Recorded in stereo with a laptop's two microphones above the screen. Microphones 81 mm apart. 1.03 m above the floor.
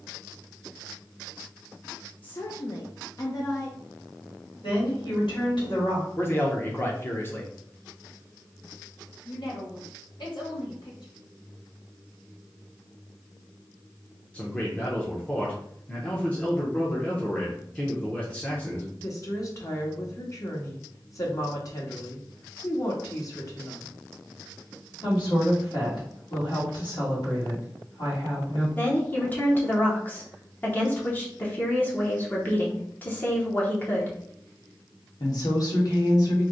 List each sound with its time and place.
2.2 s a woman speaking: 20° left (ahead or behind), 0.5 m; by 3.8 s 45° left (ahead or behind), 1.5 m
4.6 s a woman speaking: 75° left (ahead or behind), 2 m
6.2 s a man speaking: 30° left (ahead or behind), 0.8 m
9.2 s a woman speaking: 75° left (ahead or behind), 1.8 m
14.3 s a man speaking: 15° left (ahead or behind), 0.7 m
19.0 s a woman speaking: 40° left (ahead or behind), 1.3 m
25.0 s a woman speaking: 65° left (ahead or behind), 2 m
28.8 s a woman speaking: 20° left (ahead or behind), 0.7 m
35.2 s a woman speaking: 50° left (ahead or behind), 1.3 m